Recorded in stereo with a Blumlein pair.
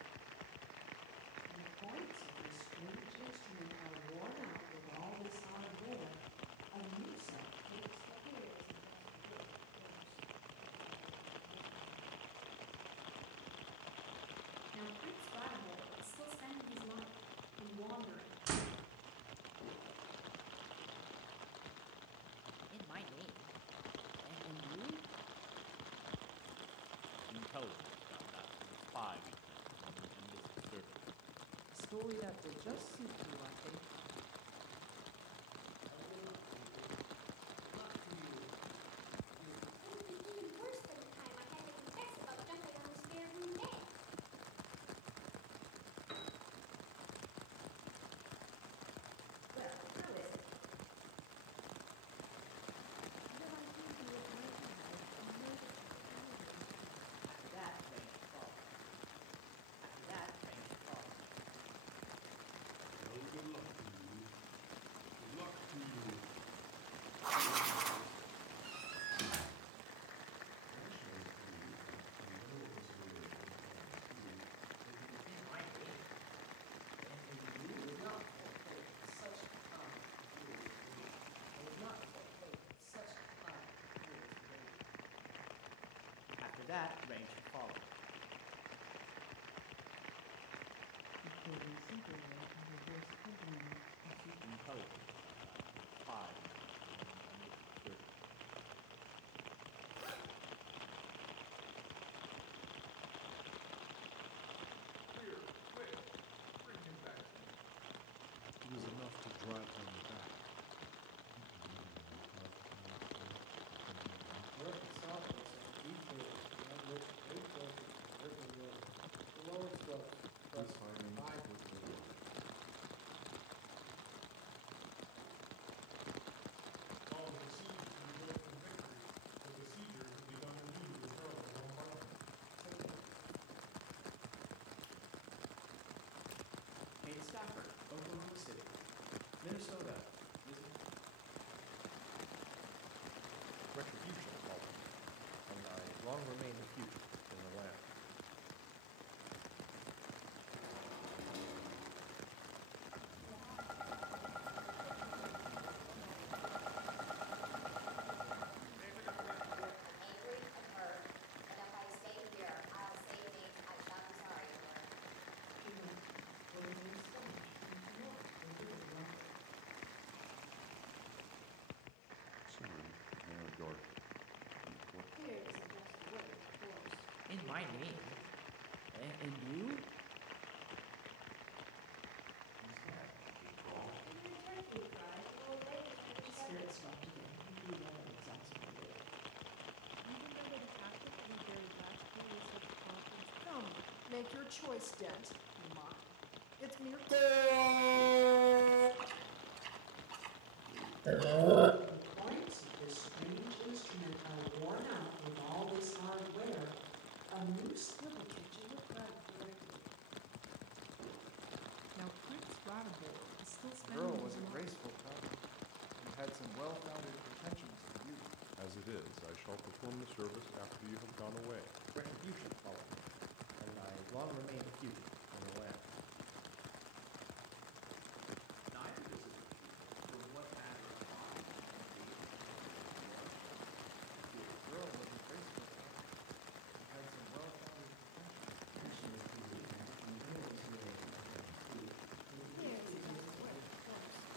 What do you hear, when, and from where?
1.5 s a woman speaking: 25° right, 3 m; by 8.1 s 70° left, 2.5 m
8.2 s a woman speaking: 55° left, 1.5 m
14.7 s a woman speaking: 10° right, 3 m
18.5 s a door slam: 35° right, 1.0 m
22.7 s a man speaking: straight ahead, 0.9 m
27.3 s a man speaking: 5° left, 0.7 m
31.7 s a woman speaking: 30° right, 1.0 m
35.8 s a man speaking: 55° left, 2.0 m
39.8 s a woman speaking: 15° right, 3.5 m
46.1 s a piano: 5° left, 2 m
49.5 s a woman speaking: 55° right, 1.4 m
53.3 s a woman speaking: 50° left, 1.1 m
57.3 s a man speaking: 15° left, 1.6 m
59.8 s a man speaking: 40° right, 1.8 m
63.0 s a man speaking: straight ahead, 2 m
67.2 s writing: 25° right, 1.0 m
68.7 s a door slam: 35° right, 1.2 m
70.7 s a man speaking: 45° right, 4.5 m
75.2 s a man speaking: straight ahead, 4.5 m
77.7 s a man speaking: 35° right, 5 m
81.5 s a man speaking: 5° right, 4.5 m
86.4 s a man speaking: 45° left, 0.6 m
91.2 s a woman speaking: 50° left, 0.8 m
94.4 s a man speaking: 20° right, 0.7 m
99.9 s a zipper: 5° left, 5 m
105.1 s a man speaking: 20° left, 3 m
108.6 s a man speaking: straight ahead, 0.7 m
111.5 s a man speaking: 20° left, 4 m
114.5 s a man speaking: 15° right, 4.5 m
120.5 s a man speaking: 45° right, 1.1 m
127.1 s a man speaking: 25° left, 3.5 m
132.8 s a finger snap: 60° left, 0.6 m
137.0 s a woman speaking: 10° right, 2 m
143.8 s a man speaking: 35° right, 0.8 m
150.5 s knocking: 50° left, 1.9 m
152.9 s tapping: 5° left, 0.8 m
159.8 s a woman speaking: 5° left, 5 m
165.6 s a woman speaking: 45° left, 2.5 m
172.5 s a man speaking: 15° right, 0.7 m
175.1 s a woman speaking: 5° left, 4 m
177.3 s a man speaking: 25° right, 0.9 m
182.6 s a man speaking: 55° right, 2.5 m
184.0 s a woman speaking: 25° right, 5 m
186.3 s a woman speaking: straight ahead, 2.5 m
190.0 s a woman speaking: 55° right, 0.5 m
193.4 s a woman speaking: 30° left, 1.2 m
197.1 s a shout: 60° right, 0.8 m
199.0 s chewing: 35° right, 0.6 m
201.8 s a woman speaking: 50° right, 4 m
208.0 s a woman speaking: 10° left, 2.5 m
211.9 s a woman speaking: 40° right, 0.5 m
213.8 s a man speaking: 5° left, 1.3 m
218.6 s a man speaking: 30° left, 0.6 m
221.9 s a man speaking: 40° right, 0.9 m
228.7 s a man speaking: 45° right, 1.9 m
234.6 s a man speaking: 35° right, 1.1 m
238.7 s a man speaking: 55° right, 4 m
242.5 s a woman speaking: 65° left, 0.7 m